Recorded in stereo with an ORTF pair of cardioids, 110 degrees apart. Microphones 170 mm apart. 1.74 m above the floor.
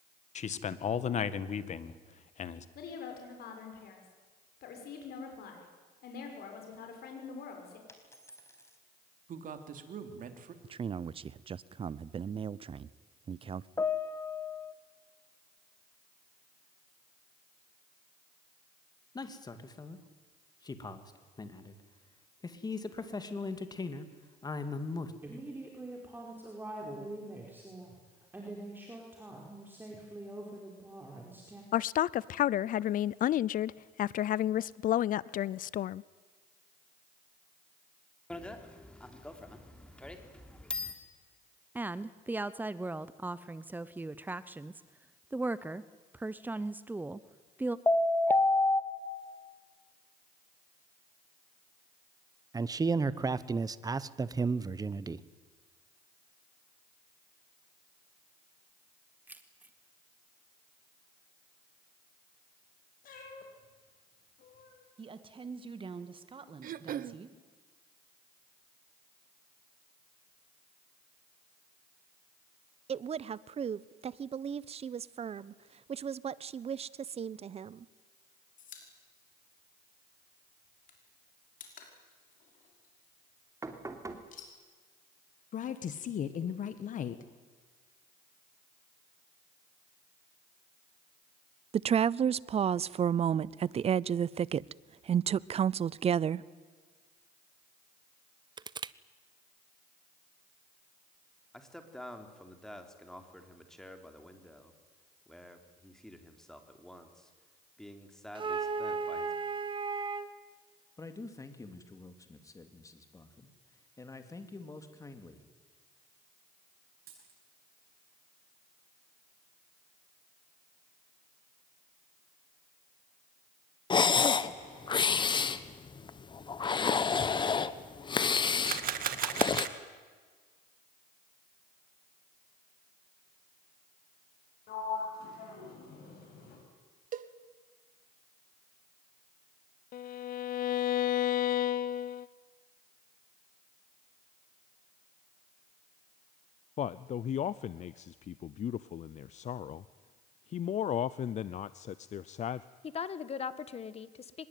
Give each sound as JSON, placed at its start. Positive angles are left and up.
{"t": 0.3, "sound": "a man speaking", "azimuth_deg": 45, "distance_m": 1.7}
{"t": 2.8, "sound": "a woman speaking", "azimuth_deg": 70, "distance_m": 6.0}
{"t": 7.9, "sound": "a dropped coin", "azimuth_deg": 15, "distance_m": 4.5}
{"t": 9.3, "sound": "a woman speaking", "azimuth_deg": -50, "distance_m": 3.5}
{"t": 10.6, "sound": "a man speaking", "azimuth_deg": -30, "distance_m": 0.7}
{"t": 13.8, "sound": "a piano", "azimuth_deg": 15, "distance_m": 1.6}
{"t": 19.1, "sound": "a man speaking", "azimuth_deg": 25, "distance_m": 2.5}
{"t": 25.2, "sound": "a woman speaking", "azimuth_deg": -10, "distance_m": 5.0}
{"t": 31.7, "sound": "a woman speaking", "azimuth_deg": 55, "distance_m": 0.6}
{"t": 38.3, "sound": "a bicycle bell", "azimuth_deg": 5, "distance_m": 3.0}
{"t": 41.8, "sound": "a woman speaking", "azimuth_deg": -10, "distance_m": 0.8}
{"t": 47.9, "sound": "a siren", "azimuth_deg": 15, "distance_m": 2.5}
{"t": 52.5, "sound": "a man speaking", "azimuth_deg": -20, "distance_m": 1.2}
{"t": 59.3, "sound": "keys jangling", "azimuth_deg": -10, "distance_m": 2.0}
{"t": 63.0, "sound": "a cat meowing", "azimuth_deg": 60, "distance_m": 6.0}
{"t": 65.0, "sound": "a woman speaking", "azimuth_deg": -30, "distance_m": 2.5}
{"t": 66.6, "sound": "throat clearing", "azimuth_deg": -55, "distance_m": 1.0}
{"t": 72.9, "sound": "a woman speaking", "azimuth_deg": -40, "distance_m": 0.9}
{"t": 78.6, "sound": "a pop", "azimuth_deg": 55, "distance_m": 5.5}
{"t": 83.6, "sound": "knocking", "azimuth_deg": -20, "distance_m": 3.0}
{"t": 85.5, "sound": "a woman speaking", "azimuth_deg": 50, "distance_m": 1.5}
{"t": 91.7, "sound": "a woman speaking", "azimuth_deg": -35, "distance_m": 0.6}
{"t": 98.6, "sound": "crushing", "azimuth_deg": -25, "distance_m": 0.7}
{"t": 101.5, "sound": "a man speaking", "azimuth_deg": 5, "distance_m": 4.0}
{"t": 108.3, "sound": "a flute", "azimuth_deg": -30, "distance_m": 1.6}
{"t": 111.0, "sound": "a man speaking", "azimuth_deg": 20, "distance_m": 3.0}
{"t": 117.1, "sound": "a dropped coin", "azimuth_deg": -65, "distance_m": 10.0}
{"t": 123.9, "sound": "breathing", "azimuth_deg": 30, "distance_m": 1.0}
{"t": 128.7, "sound": "a camera shutter", "azimuth_deg": -55, "distance_m": 2.0}
{"t": 134.7, "sound": "a sliding door", "azimuth_deg": 65, "distance_m": 9.0}
{"t": 137.1, "sound": "a cowbell", "azimuth_deg": -50, "distance_m": 1.5}
{"t": 139.9, "sound": "a violin", "azimuth_deg": 60, "distance_m": 0.7}
{"t": 146.8, "sound": "a man speaking", "azimuth_deg": 45, "distance_m": 0.6}
{"t": 152.8, "sound": "a woman speaking", "azimuth_deg": 40, "distance_m": 1.5}